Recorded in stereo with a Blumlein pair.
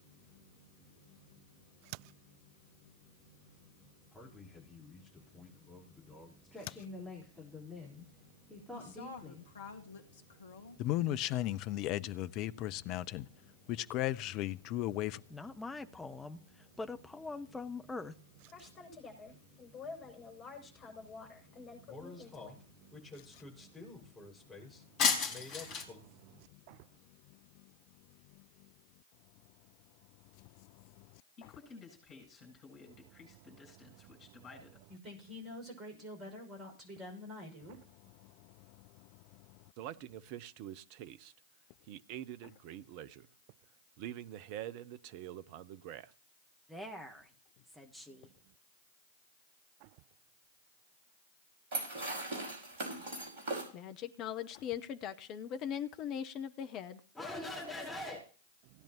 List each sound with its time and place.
4.1 s a man speaking: 5° left, 4 m
6.4 s a woman speaking: 5° right, 4 m
8.7 s a woman speaking: 65° left, 1.8 m
10.8 s a man speaking: 40° left, 0.6 m
15.3 s a woman speaking: 10° left, 0.9 m
18.5 s a woman speaking: 25° left, 7 m
21.9 s a man speaking: 5° left, 5.5 m
25.0 s breaking glass: 35° left, 3 m
31.4 s a man speaking: 25° left, 8.5 m
34.9 s a woman speaking: 30° right, 6 m
39.8 s a man speaking: 45° right, 0.6 m
46.7 s a woman speaking: straight ahead, 1.5 m
51.7 s dishes clattering: 50° right, 5.5 m
53.7 s a woman speaking: 35° left, 1.0 m
57.1 s a shout: straight ahead, 4.5 m